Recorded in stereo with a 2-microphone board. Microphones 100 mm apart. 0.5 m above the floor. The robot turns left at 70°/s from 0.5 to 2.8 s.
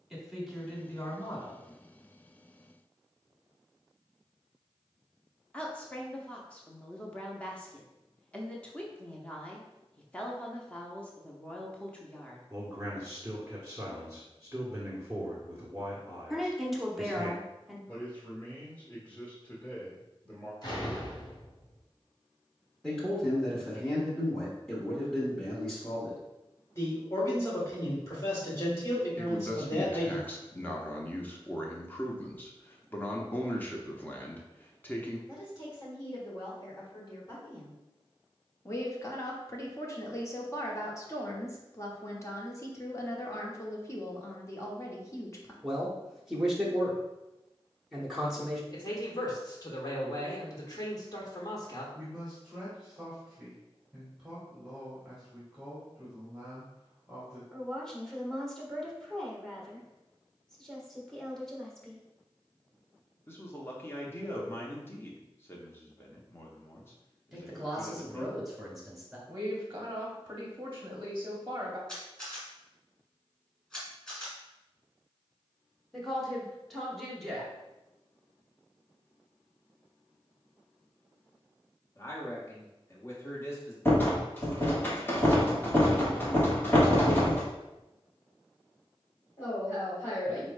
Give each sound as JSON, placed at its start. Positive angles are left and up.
{"t": 0.1, "sound": "a man speaking", "azimuth_deg": 180, "distance_m": 1.6}
{"t": 5.5, "sound": "a woman speaking", "side_deg": 10, "distance_m": 0.7}
{"t": 12.5, "sound": "a man speaking", "side_deg": -20, "distance_m": 1.6}
{"t": 16.3, "sound": "a woman speaking", "side_deg": 0, "distance_m": 0.9}
{"t": 17.9, "sound": "a man speaking", "side_deg": 20, "distance_m": 1.5}
{"t": 20.6, "sound": "an explosion", "side_deg": 40, "distance_m": 1.7}
{"t": 22.8, "sound": "a man speaking", "side_deg": 10, "distance_m": 1.0}
{"t": 26.8, "sound": "a man speaking", "side_deg": 30, "distance_m": 2.0}
{"t": 29.2, "sound": "a man speaking", "side_deg": 20, "distance_m": 0.7}
{"t": 35.3, "sound": "a woman speaking", "side_deg": 40, "distance_m": 1.4}
{"t": 38.6, "sound": "a woman speaking", "side_deg": 30, "distance_m": 0.9}
{"t": 45.6, "sound": "a man speaking", "side_deg": -5, "distance_m": 0.8}
{"t": 48.7, "sound": "a man speaking", "side_deg": 40, "distance_m": 1.3}
{"t": 51.9, "sound": "a man speaking", "side_deg": -5, "distance_m": 1.3}
{"t": 57.5, "sound": "a woman speaking", "side_deg": 5, "distance_m": 1.3}
{"t": 63.3, "sound": "a man speaking", "side_deg": 25, "distance_m": 0.8}
{"t": 67.3, "sound": "a man speaking", "side_deg": -5, "distance_m": 1.7}
{"t": 69.3, "sound": "a woman speaking", "side_deg": -25, "distance_m": 1.0}
{"t": 71.9, "sound": "a camera shutter", "side_deg": 5, "distance_m": 1.8}
{"t": 75.9, "sound": "a woman speaking", "side_deg": 0, "distance_m": 1.2}
{"t": 82.0, "sound": "a man speaking", "side_deg": 30, "distance_m": 1.2}
{"t": 83.8, "sound": "a rattle", "side_deg": 20, "distance_m": 1.1}
{"t": 89.4, "sound": "a woman speaking", "side_deg": 25, "distance_m": 2.5}